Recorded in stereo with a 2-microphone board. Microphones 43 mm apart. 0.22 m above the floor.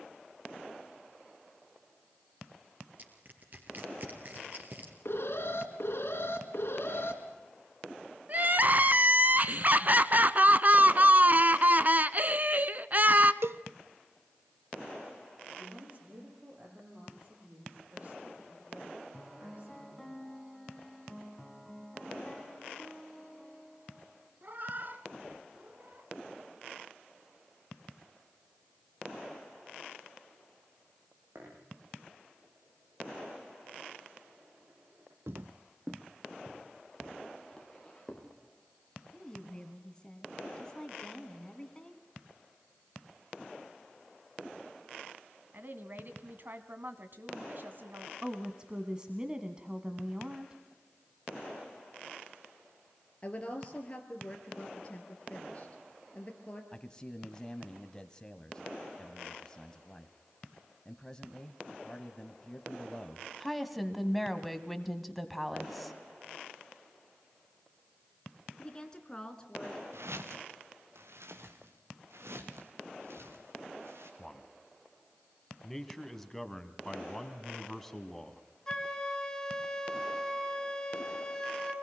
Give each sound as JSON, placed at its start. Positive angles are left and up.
{"t": 3.0, "sound": "crushing", "side_deg": -40, "distance_m": 3.5}
{"t": 5.0, "sound": "an alarm", "side_deg": 65, "distance_m": 3.0}
{"t": 8.3, "sound": "crying", "side_deg": -40, "distance_m": 0.7}
{"t": 13.4, "sound": "a cowbell", "side_deg": -65, "distance_m": 0.5}
{"t": 15.6, "sound": "a woman speaking", "side_deg": -35, "distance_m": 9.0}
{"t": 19.1, "sound": "a piano", "side_deg": 5, "distance_m": 2.0}
{"t": 24.4, "sound": "a cat meowing", "side_deg": -40, "distance_m": 1.5}
{"t": 31.4, "sound": "a dropped coin", "side_deg": -60, "distance_m": 5.5}
{"t": 35.3, "sound": "footsteps", "side_deg": -75, "distance_m": 0.5}
{"t": 39.1, "sound": "a woman speaking", "side_deg": 20, "distance_m": 2.0}
{"t": 45.5, "sound": "a woman speaking", "side_deg": -50, "distance_m": 1.8}
{"t": 48.2, "sound": "a woman speaking", "side_deg": -20, "distance_m": 1.5}
{"t": 53.2, "sound": "a woman speaking", "side_deg": 25, "distance_m": 3.5}
{"t": 56.7, "sound": "a man speaking", "side_deg": 20, "distance_m": 1.1}
{"t": 63.4, "sound": "a woman speaking", "side_deg": 5, "distance_m": 1.8}
{"t": 68.6, "sound": "a woman speaking", "side_deg": 15, "distance_m": 2.5}
{"t": 69.9, "sound": "footsteps", "side_deg": -80, "distance_m": 1.8}
{"t": 74.2, "sound": "a man speaking", "side_deg": 10, "distance_m": 1.7}
{"t": 78.7, "sound": "a flute", "side_deg": 15, "distance_m": 2.5}